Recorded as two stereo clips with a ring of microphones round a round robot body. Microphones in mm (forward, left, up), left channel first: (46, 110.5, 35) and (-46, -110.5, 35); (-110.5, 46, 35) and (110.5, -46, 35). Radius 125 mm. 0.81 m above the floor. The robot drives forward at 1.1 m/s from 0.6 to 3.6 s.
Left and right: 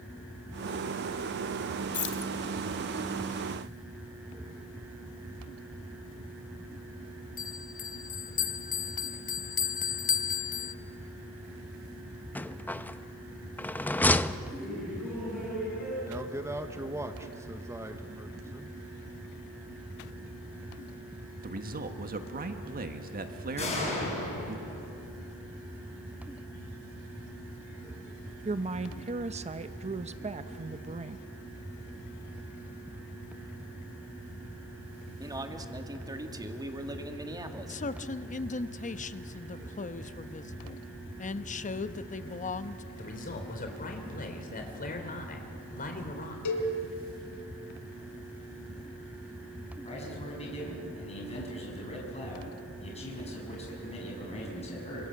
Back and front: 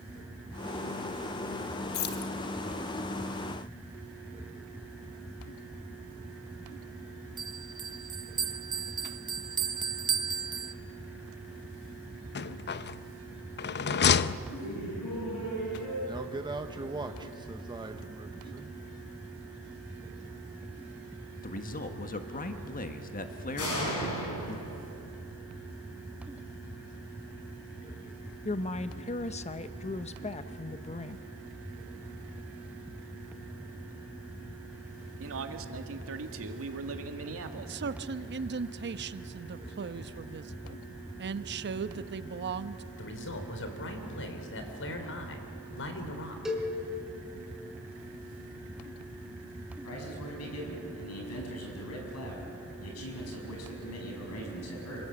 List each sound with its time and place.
1.9 s keys jangling: 125° left, 1.7 m; by 2.3 s 135° left, 2.0 m
7.4 s a bell: 40° left, 0.6 m
12.3 s a rattle: 150° left, 0.6 m
14.5 s laughter: 155° left, 7.5 m
16.1 s a man speaking: 55° right, 1.1 m
21.4 s a man speaking: 155° right, 1.3 m
23.6 s a door slam: 130° left, 7 m
28.4 s a woman speaking: 155° right, 0.7 m
35.2 s a man speaking: 40° right, 1.9 m
37.7 s a man speaking: 15° left, 0.9 m
43.0 s a man speaking: 120° left, 3.5 m
46.5 s a cowbell: 65° left, 3.5 m
49.8 s a man speaking: 130° left, 5.5 m